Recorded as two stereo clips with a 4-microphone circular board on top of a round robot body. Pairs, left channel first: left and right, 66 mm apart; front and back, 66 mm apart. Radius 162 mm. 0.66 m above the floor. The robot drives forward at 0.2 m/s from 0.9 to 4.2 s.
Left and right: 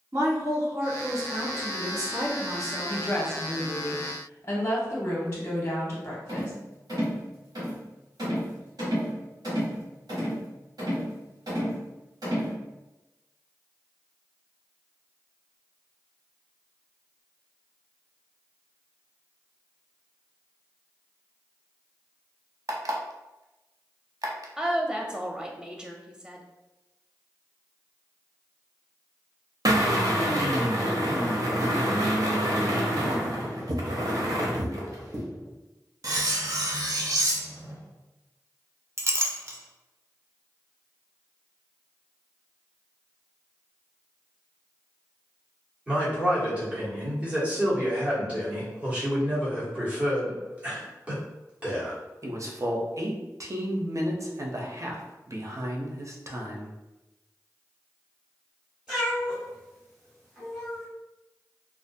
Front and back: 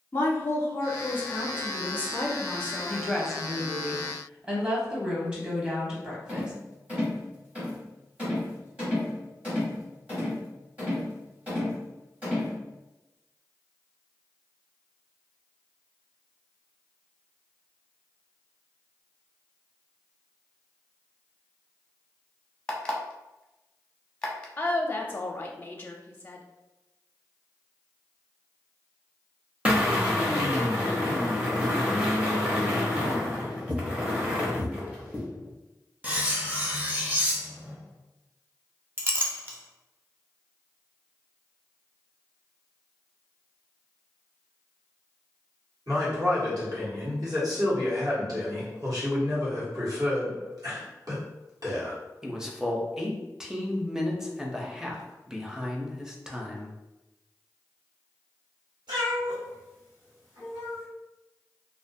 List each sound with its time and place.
0.1 s a woman speaking: 60° right, 1.6 m; by 3.0 s 75° right, 1.4 m
2.9 s a woman speaking: 90° left, 0.8 m; by 6.5 s 125° left, 0.8 m
6.3 s a rattle: 105° right, 1.3 m
22.7 s an alarm clock: 75° right, 0.6 m
24.6 s a woman speaking: 20° right, 0.5 m
29.6 s a drill: 105° right, 0.9 m
36.0 s cutlery clinking: 110° right, 0.6 m
39.0 s a clink: 125° right, 0.7 m
45.9 s a man speaking: 160° right, 1.3 m
52.2 s a man speaking: 100° right, 0.7 m
58.9 s a cat meowing: 175° right, 0.7 m